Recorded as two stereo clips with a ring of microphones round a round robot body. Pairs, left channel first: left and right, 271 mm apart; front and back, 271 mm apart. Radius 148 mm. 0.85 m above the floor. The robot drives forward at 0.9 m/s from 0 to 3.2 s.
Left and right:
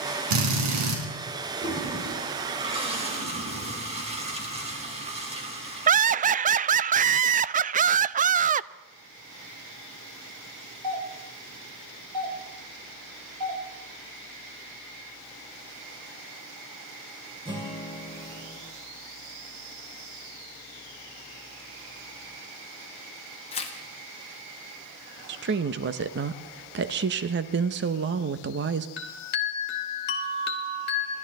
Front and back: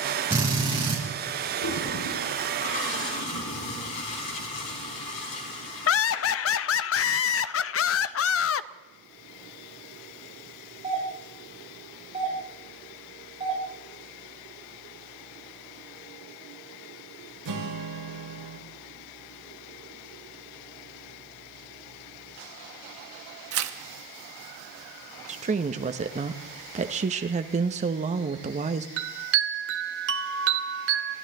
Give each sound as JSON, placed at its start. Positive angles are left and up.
{"t": 0.3, "sound": "a drill", "azimuth_deg": -95, "distance_m": 4.5}
{"t": 1.6, "sound": "a toilet flushing", "azimuth_deg": -15, "distance_m": 5.5}
{"t": 5.9, "sound": "laughter", "azimuth_deg": -30, "distance_m": 0.5}
{"t": 10.8, "sound": "a doorbell", "azimuth_deg": -110, "distance_m": 8.0}
{"t": 17.4, "sound": "a guitar", "azimuth_deg": -165, "distance_m": 3.0}
{"t": 23.5, "sound": "tearing paper", "azimuth_deg": 160, "distance_m": 1.3}
{"t": 25.3, "sound": "a woman speaking", "azimuth_deg": -125, "distance_m": 0.9}
{"t": 29.0, "sound": "a chime", "azimuth_deg": 145, "distance_m": 2.0}